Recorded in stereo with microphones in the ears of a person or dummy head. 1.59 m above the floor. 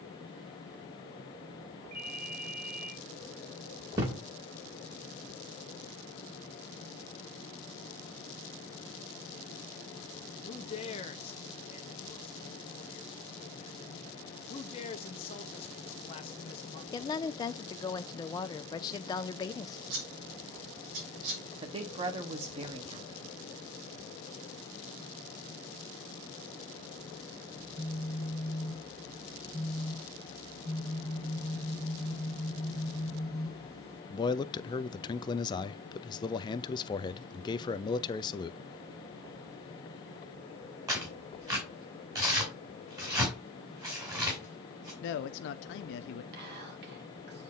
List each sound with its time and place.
1.9 s a ringtone: 45° right (ahead or behind), 2 m
4.0 s a thud: 20° right (ahead or behind), 1.2 m
10.4 s a man speaking: 25° left (ahead or behind), 0.8 m
16.9 s a woman speaking: 20° left (ahead or behind), 0.5 m
19.9 s scissors: 70° right (ahead or behind), 3.5 m
21.6 s a woman speaking: 30° right (ahead or behind), 1.1 m
27.6 s a phone buzzing: 30° right (ahead or behind), 4.5 m
34.1 s a man speaking: 20° left (ahead or behind), 0.5 m
40.9 s tearing paper: 20° right (ahead or behind), 2.5 m
45.0 s a man speaking: 60° left (ahead or behind), 0.6 m
46.3 s whispering: 70° right (ahead or behind), 2 m